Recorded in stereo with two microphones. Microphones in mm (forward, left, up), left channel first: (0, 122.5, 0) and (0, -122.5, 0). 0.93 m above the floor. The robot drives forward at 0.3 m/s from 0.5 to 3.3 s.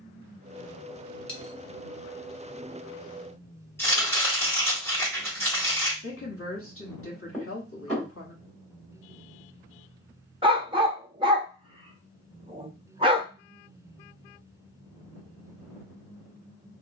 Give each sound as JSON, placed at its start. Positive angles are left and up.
{"t": 1.3, "sound": "a dropped coin", "side_deg": 5, "distance_m": 1.5}
{"t": 3.8, "sound": "chopping", "side_deg": 10, "distance_m": 2.0}
{"t": 6.0, "sound": "a woman speaking", "side_deg": 60, "distance_m": 1.3}
{"t": 7.3, "sound": "dishes clattering", "side_deg": 10, "distance_m": 2.5}
{"t": 10.4, "sound": "a dog barking", "side_deg": -20, "distance_m": 0.6}